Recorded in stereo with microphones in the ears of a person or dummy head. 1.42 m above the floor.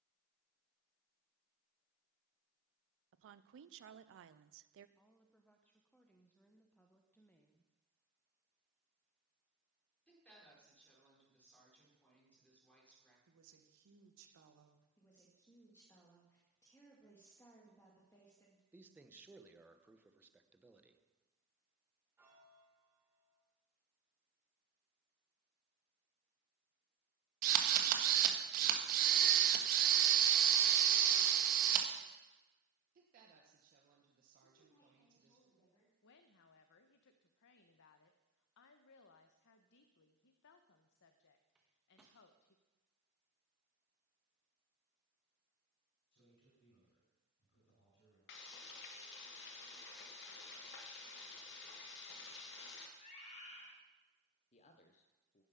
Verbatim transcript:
Upon Queen Charlotte Islands, there... All LibriVox recordings are in the public domain. I think that adds a challenge to the sergeant pointing to this white scrap. He was a huge fellow. He was a huge fellow, terribly scarred about the face and... These things surely are a proof of respectability. When, however, he took to praying about it, I realized how deeply he felt on the subject, and hoped he... So he took the oath and put the altar up. The others, who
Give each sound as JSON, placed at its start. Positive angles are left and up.
{"t": 3.1, "sound": "a woman speaking", "side_deg": -65, "distance_m": 0.6}
{"t": 5.0, "sound": "a woman speaking", "side_deg": 10, "distance_m": 0.8}
{"t": 10.1, "sound": "a woman speaking", "side_deg": 5, "distance_m": 4.5}
{"t": 13.3, "sound": "a woman speaking", "side_deg": -75, "distance_m": 1.7}
{"t": 15.0, "sound": "a woman speaking", "side_deg": 15, "distance_m": 2.0}
{"t": 18.7, "sound": "a man speaking", "side_deg": -5, "distance_m": 1.1}
{"t": 22.2, "sound": "a piano", "side_deg": -15, "distance_m": 2.5}
{"t": 27.4, "sound": "a drill", "side_deg": -45, "distance_m": 1.4}
{"t": 33.0, "sound": "a woman speaking", "side_deg": -45, "distance_m": 1.4}
{"t": 34.4, "sound": "a woman speaking", "side_deg": 25, "distance_m": 3.0}
{"t": 36.0, "sound": "a woman speaking", "side_deg": 55, "distance_m": 0.9}
{"t": 41.5, "sound": "a microwave", "side_deg": -5, "distance_m": 1.0}
{"t": 46.1, "sound": "a man speaking", "side_deg": 55, "distance_m": 5.0}
{"t": 48.3, "sound": "frying", "side_deg": 60, "distance_m": 1.7}
{"t": 53.0, "sound": "a scream", "side_deg": 40, "distance_m": 3.0}
{"t": 54.5, "sound": "a man speaking", "side_deg": 40, "distance_m": 0.8}